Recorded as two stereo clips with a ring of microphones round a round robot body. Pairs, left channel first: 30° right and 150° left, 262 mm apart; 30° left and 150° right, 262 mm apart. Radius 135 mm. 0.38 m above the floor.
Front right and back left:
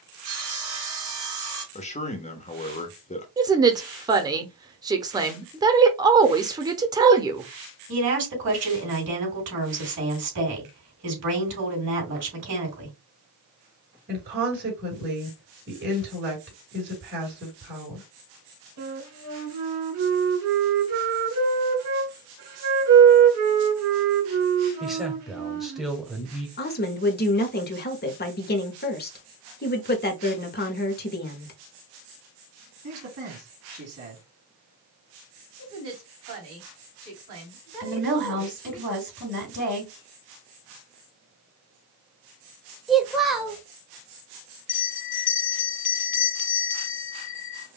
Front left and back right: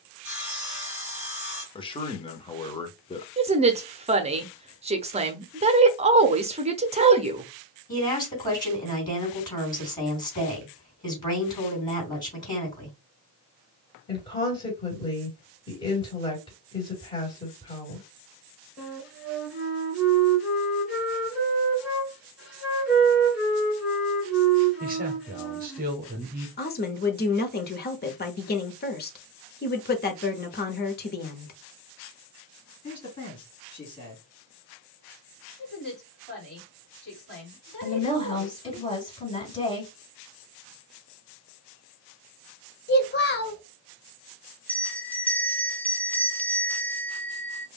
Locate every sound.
0.2 s sawing: 125° left, 3.5 m
1.8 s a man speaking: 15° right, 0.8 m
3.4 s a woman speaking: 160° right, 0.8 m
7.9 s a woman speaking: 105° left, 3 m
14.1 s a woman speaking: 100° left, 3.5 m
18.8 s a flute: 125° left, 2.5 m
24.8 s a man speaking: 120° right, 0.9 m
26.6 s a woman speaking: straight ahead, 1.0 m
32.8 s a man speaking: 100° left, 3 m
35.6 s a woman speaking: 115° left, 3 m
37.8 s a woman speaking: 100° left, 3.5 m
42.9 s a child speaking: 60° left, 1.0 m
44.7 s a bell: 50° right, 0.6 m